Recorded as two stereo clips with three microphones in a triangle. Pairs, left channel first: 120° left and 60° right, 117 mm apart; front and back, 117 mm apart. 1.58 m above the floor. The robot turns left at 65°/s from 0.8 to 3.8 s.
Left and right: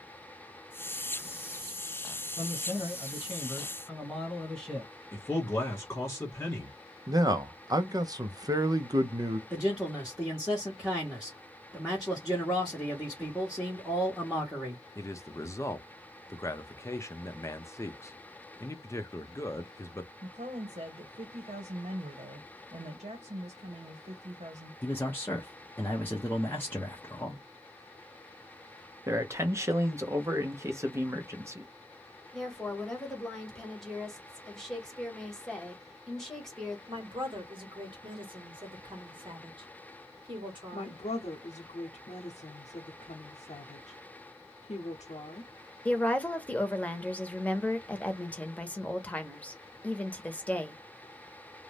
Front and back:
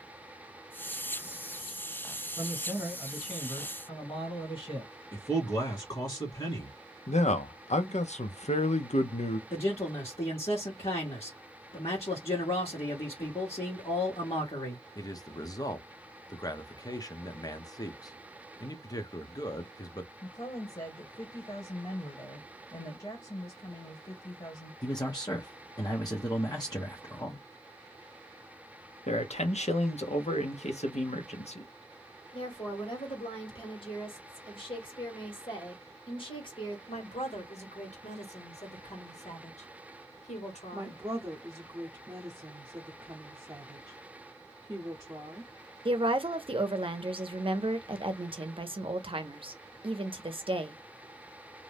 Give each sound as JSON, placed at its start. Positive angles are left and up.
{"t": 2.4, "sound": "a man speaking", "azimuth_deg": 130, "distance_m": 1.6}
{"t": 5.1, "sound": "a man speaking", "azimuth_deg": 45, "distance_m": 1.5}
{"t": 7.1, "sound": "a man speaking", "azimuth_deg": 0, "distance_m": 0.6}
{"t": 9.5, "sound": "a man speaking", "azimuth_deg": 25, "distance_m": 1.2}
{"t": 14.9, "sound": "a man speaking", "azimuth_deg": 55, "distance_m": 0.6}
{"t": 20.2, "sound": "a woman speaking", "azimuth_deg": -45, "distance_m": 0.9}
{"t": 24.8, "sound": "a man speaking", "azimuth_deg": 50, "distance_m": 0.6}
{"t": 29.1, "sound": "a man speaking", "azimuth_deg": 5, "distance_m": 0.8}
{"t": 32.3, "sound": "a woman speaking", "azimuth_deg": 35, "distance_m": 1.4}
{"t": 36.9, "sound": "a woman speaking", "azimuth_deg": -15, "distance_m": 1.3}
{"t": 40.7, "sound": "a woman speaking", "azimuth_deg": 125, "distance_m": 0.7}
{"t": 45.9, "sound": "a woman speaking", "azimuth_deg": -165, "distance_m": 0.7}